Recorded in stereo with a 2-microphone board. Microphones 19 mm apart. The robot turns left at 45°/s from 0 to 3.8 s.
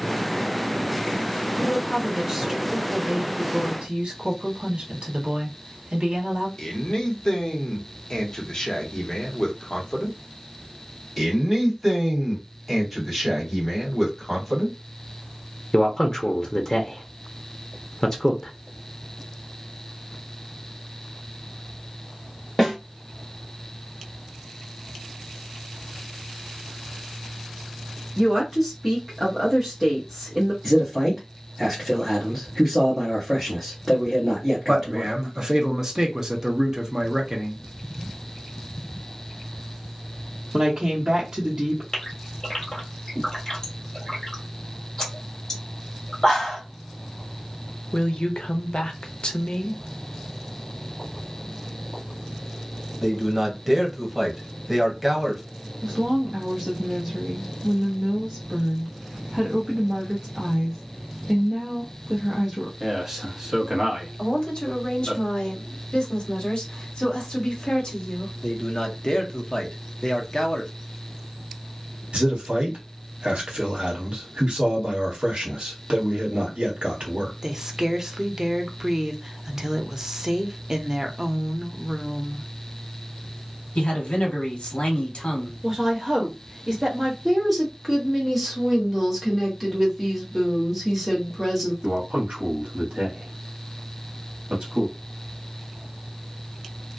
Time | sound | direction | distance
1.6 | a woman speaking | 35° left | 1.3 m
6.6 | a man speaking | 35° left (ahead or behind) | 0.9 m
11.2 | a man speaking | centre (ahead or behind) | 1.5 m
15.7 | a man speaking | 25° left (ahead or behind) | 0.5 m
22.6 | a snare drum | 5° left (ahead or behind) | 1.2 m
28.2 | a woman speaking | 5° left (ahead or behind) | 0.8 m
30.6 | a man speaking | 5° right (ahead or behind) | 0.9 m
34.7 | a man speaking | 30° right (ahead or behind) | 0.6 m
40.5 | a woman speaking | 40° right (ahead or behind) | 0.9 m
41.9 | a gasp | 25° left (ahead or behind) | 1.5 m
47.9 | a woman speaking | 55° left (ahead or behind) | 0.5 m
53.0 | a man speaking | 5° right (ahead or behind) | 0.9 m
55.8 | a woman speaking | 25° right (ahead or behind) | 0.7 m
62.8 | a man speaking | 15° right (ahead or behind) | 1.0 m
64.2 | a woman speaking | 55° left (ahead or behind) | 1.0 m
68.4 | a man speaking | 35° left (ahead or behind) | 0.8 m
72.1 | a man speaking | 70° right (ahead or behind) | 1.2 m
77.4 | a woman speaking | 30° right (ahead or behind) | 0.5 m
83.8 | a man speaking | 75° left (ahead or behind) | 1.1 m
85.6 | a woman speaking | 15° right (ahead or behind) | 1.2 m
87.2 | a woman speaking | 5° right (ahead or behind) | 1.1 m
91.8 | a man speaking | 75° right (ahead or behind) | 1.0 m